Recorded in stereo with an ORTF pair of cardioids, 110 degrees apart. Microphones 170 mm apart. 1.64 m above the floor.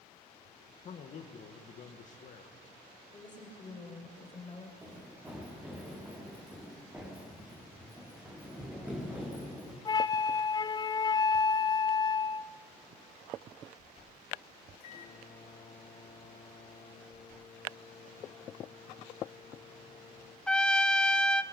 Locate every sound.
0.8 s a man speaking: 50° left, 2 m
3.1 s a woman speaking: 25° left, 6.5 m
4.8 s running footsteps: 10° right, 6 m
9.8 s a flute: 25° left, 0.6 m
14.8 s a microwave: 45° left, 5 m
20.5 s a trumpet: 5° left, 0.9 m